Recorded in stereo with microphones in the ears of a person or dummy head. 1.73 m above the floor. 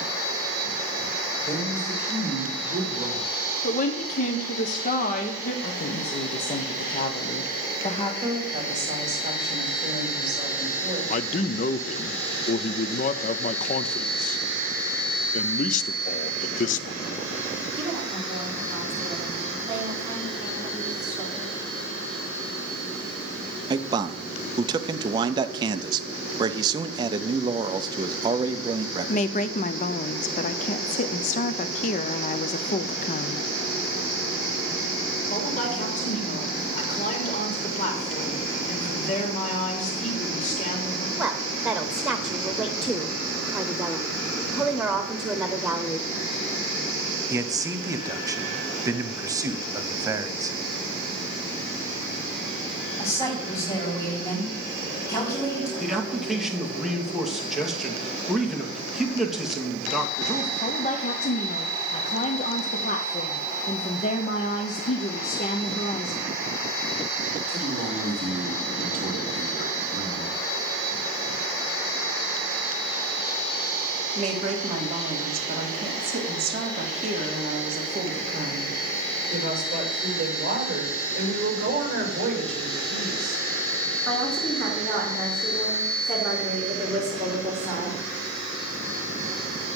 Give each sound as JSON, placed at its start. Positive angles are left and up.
{"t": 1.4, "sound": "a woman speaking", "side_deg": -10, "distance_m": 4.5}
{"t": 3.6, "sound": "a woman speaking", "side_deg": 50, "distance_m": 1.0}
{"t": 5.6, "sound": "a woman speaking", "side_deg": 40, "distance_m": 1.1}
{"t": 8.2, "sound": "a woman speaking", "side_deg": -25, "distance_m": 6.5}
{"t": 11.1, "sound": "a man speaking", "side_deg": 45, "distance_m": 0.6}
{"t": 17.8, "sound": "a woman speaking", "side_deg": -30, "distance_m": 4.5}
{"t": 23.7, "sound": "a man speaking", "side_deg": -25, "distance_m": 0.7}
{"t": 29.1, "sound": "a woman speaking", "side_deg": 45, "distance_m": 0.6}
{"t": 35.3, "sound": "a woman speaking", "side_deg": 45, "distance_m": 3.5}
{"t": 41.2, "sound": "a woman speaking", "side_deg": -5, "distance_m": 0.7}
{"t": 47.3, "sound": "a man speaking", "side_deg": -20, "distance_m": 0.7}
{"t": 53.0, "sound": "a woman speaking", "side_deg": 15, "distance_m": 4.5}
{"t": 55.8, "sound": "a man speaking", "side_deg": -5, "distance_m": 2.0}
{"t": 60.6, "sound": "a woman speaking", "side_deg": 40, "distance_m": 0.9}
{"t": 67.5, "sound": "a man speaking", "side_deg": -40, "distance_m": 3.0}
{"t": 74.2, "sound": "a woman speaking", "side_deg": -35, "distance_m": 2.5}
{"t": 79.3, "sound": "a woman speaking", "side_deg": -45, "distance_m": 5.5}
{"t": 84.0, "sound": "a woman speaking", "side_deg": 0, "distance_m": 4.5}